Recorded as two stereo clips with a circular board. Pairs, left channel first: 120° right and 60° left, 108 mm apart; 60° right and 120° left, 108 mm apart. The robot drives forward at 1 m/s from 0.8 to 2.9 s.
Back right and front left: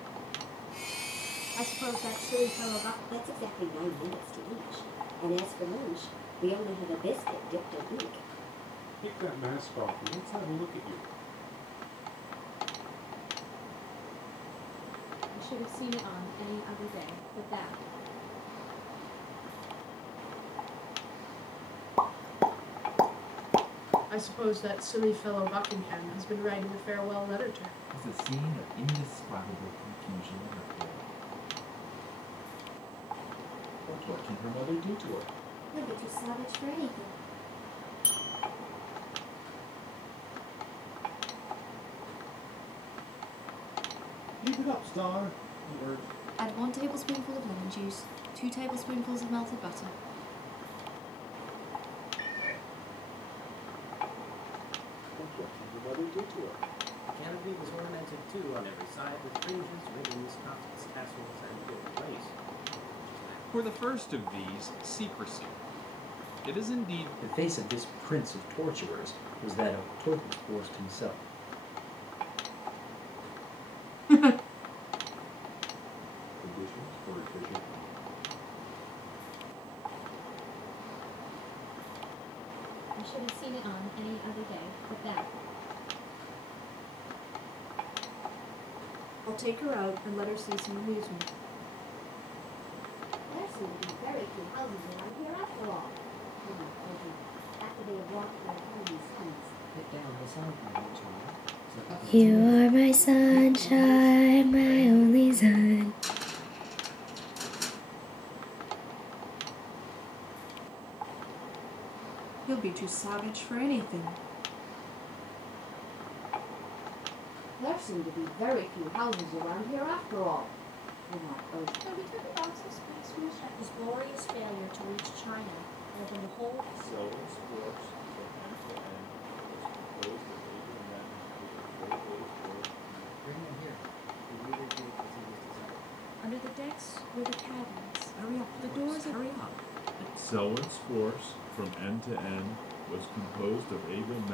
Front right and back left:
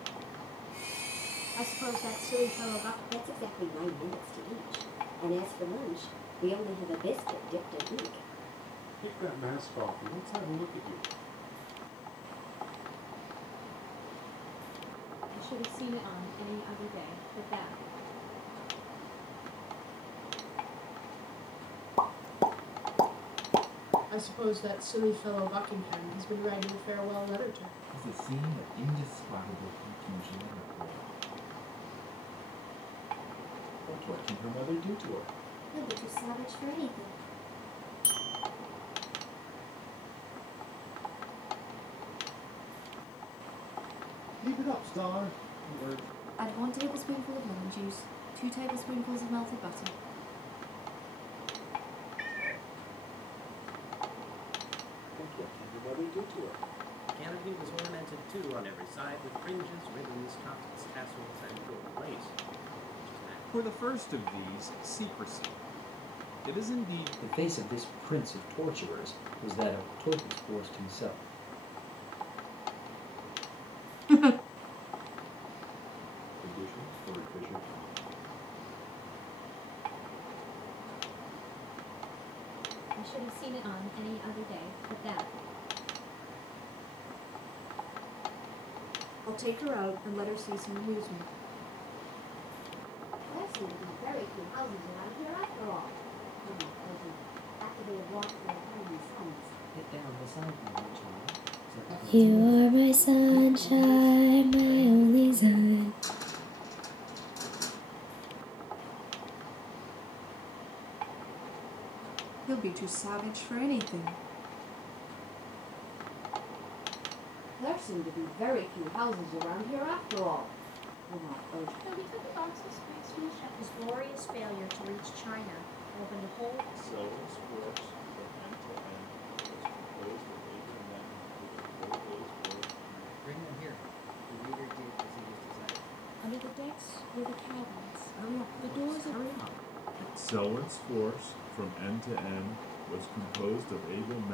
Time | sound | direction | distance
1.6 | a woman speaking | 40° right | 1.1 m
3.1 | a woman speaking | 95° right | 4.5 m
9.0 | a man speaking | 95° right | 2.5 m
15.3 | a woman speaking | straight behind | 3.5 m
22.0 | a pop | 40° right | 0.8 m
24.1 | a woman speaking | 140° left | 2 m
27.9 | a man speaking | 150° left | 3.5 m
33.9 | a man speaking | 95° right | 4.5 m
35.7 | a woman speaking | 5° right | 2.5 m
38.0 | a bell | 20° right | 2.5 m
44.4 | a man speaking | 120° right | 4 m
46.4 | a woman speaking | 150° left | 1.3 m
52.2 | a cat meowing | 160° right | 1.0 m
55.2 | a man speaking | 80° right | 6 m
57.1 | a man speaking | 155° right | 1.9 m
63.5 | a man speaking | 45° right | 1.2 m
67.2 | a man speaking | 60° right | 2.5 m
74.1 | a giggle | 175° right | 1.2 m
76.4 | a man speaking | 145° right | 4 m
83.0 | a woman speaking | 145° right | 4.5 m
89.3 | a woman speaking | 85° left | 1.1 m
93.3 | a woman speaking | 110° right | 2.5 m
99.7 | a man speaking | 155° right | 5 m
101.9 | singing | 155° left | 0.7 m
106.0 | a cupboard door | 30° right | 0.8 m
112.5 | a woman speaking | 105° left | 1.0 m
117.6 | a woman speaking | 145° right | 3.5 m
121.8 | a woman speaking | 65° right | 5 m
123.6 | a woman speaking | 140° right | 2.5 m
126.8 | a man speaking | 55° right | 4 m
133.2 | a man speaking | 155° right | 2.5 m
136.2 | a woman speaking | 35° right | 1.8 m
138.2 | a woman speaking | 30° right | 1.3 m
140.2 | a man speaking | 75° right | 1.3 m